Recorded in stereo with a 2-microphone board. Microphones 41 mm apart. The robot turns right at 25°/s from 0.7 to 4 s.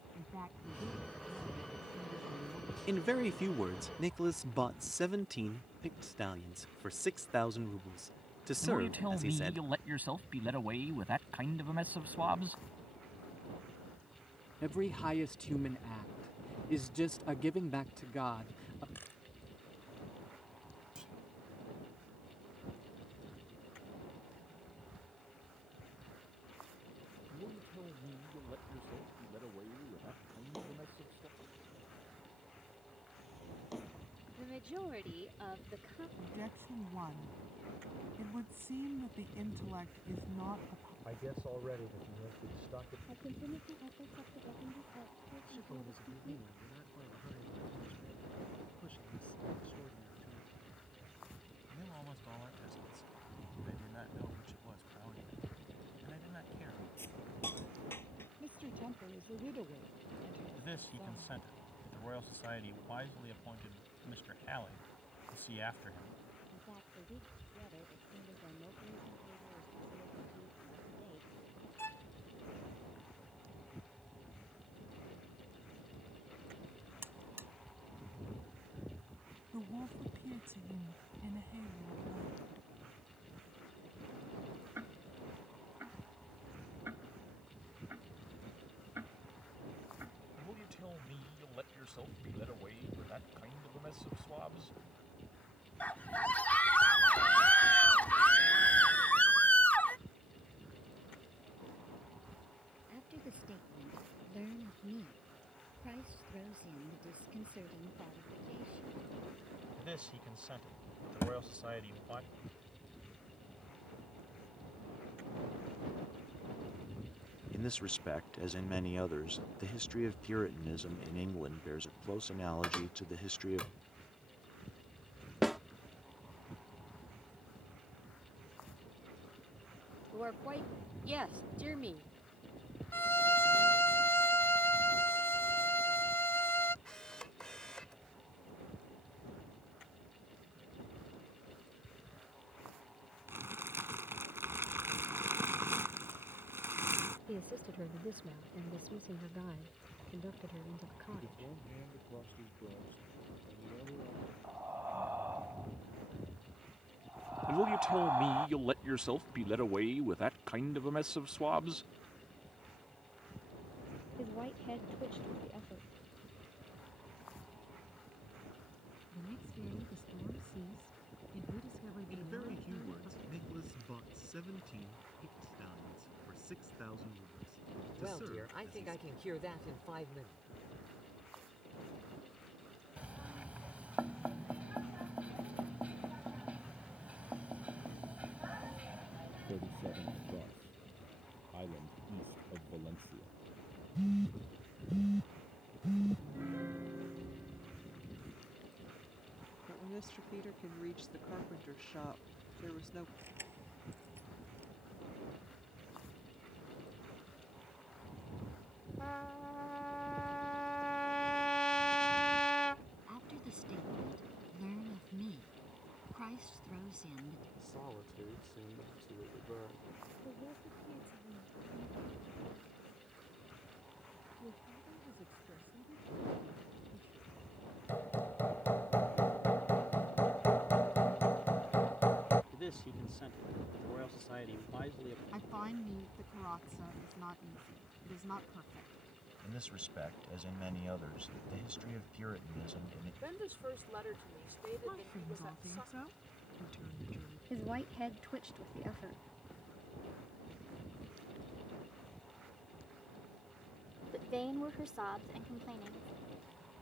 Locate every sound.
0.1 s a woman speaking: 55° right; by 2.8 s straight ahead
2.9 s a man speaking: 5° left (ahead or behind); by 9.6 s 10° right (ahead or behind)
8.6 s a man speaking: 40° right (ahead or behind)
14.6 s a man speaking: 20° left (ahead or behind)
18.9 s a camera shutter: 65° left (ahead or behind)
20.9 s a clunk: 20° right (ahead or behind)
27.3 s a man speaking: 50° right (ahead or behind)
30.3 s a drawer: centre (ahead or behind)
34.4 s a woman speaking: 35° right (ahead or behind)
36.2 s a woman speaking: 70° right (ahead or behind)
41.0 s a man speaking: 35° right (ahead or behind)
43.1 s a woman speaking: 50° right (ahead or behind)
45.4 s a man speaking: 30° left (ahead or behind)
51.7 s a man speaking: 5° right (ahead or behind)
57.0 s a hiss: 70° left (ahead or behind)
58.4 s a woman speaking: 35° right (ahead or behind)
60.6 s a man speaking: 50° left (ahead or behind)
66.5 s a woman speaking: 30° left (ahead or behind)
71.8 s a violin: 90° left
77.0 s a buzzer: 75° right (ahead or behind)
79.5 s a woman speaking: 70° right (ahead or behind)
84.8 s ticking: 85° right
90.4 s a man speaking: 15° right (ahead or behind)
95.8 s a scream: 40° left (ahead or behind)
102.9 s a woman speaking: 30° right (ahead or behind)
109.8 s a man speaking: 30° right (ahead or behind)
111.2 s a thud: 75° left (ahead or behind)
117.5 s a man speaking: 20° left (ahead or behind)
122.6 s a cupboard door: 25° left (ahead or behind)
125.4 s a snare drum: 5° right (ahead or behind)
130.1 s a woman speaking: 40° right (ahead or behind)
132.9 s a violin: 90° left
136.8 s a camera shutter: 20° left (ahead or behind)
143.3 s crumpling: 80° right
147.3 s a woman speaking: 40° right (ahead or behind)
151.2 s a man speaking: 45° left (ahead or behind)
154.4 s breathing: 60° right (ahead or behind)
157.5 s a man speaking: 20° right (ahead or behind)
164.2 s a woman speaking: 25° left (ahead or behind)
169.1 s a woman speaking: 25° left (ahead or behind)
172.1 s a man speaking: 20° right (ahead or behind)
178.0 s a man speaking: 15° right (ahead or behind)
183.0 s knocking: 35° right (ahead or behind)
189.4 s a man speaking: 60° right (ahead or behind)
193.9 s a phone buzzing: 5° right (ahead or behind)
196.2 s a piano: 65° right (ahead or behind)
199.7 s a woman speaking: 15° left (ahead or behind)
203.2 s keys jangling: 85° right
209.0 s a trumpet: 20° left (ahead or behind)
213.1 s a woman speaking: 25° right (ahead or behind)
217.6 s a man speaking: 10° left (ahead or behind)
220.2 s a woman speaking: 50° left (ahead or behind)
224.4 s a woman speaking: 45° right (ahead or behind)
227.9 s hammering: 60° left (ahead or behind)
232.5 s a man speaking: 25° left (ahead or behind)
235.3 s a woman speaking: 15° right (ahead or behind)
239.4 s a man speaking: 25° right (ahead or behind)
243.2 s a woman speaking: 50° right (ahead or behind)
244.8 s a woman speaking: 15° left (ahead or behind)
247.5 s a woman speaking: 20° right (ahead or behind)
254.1 s a woman speaking: 15° right (ahead or behind)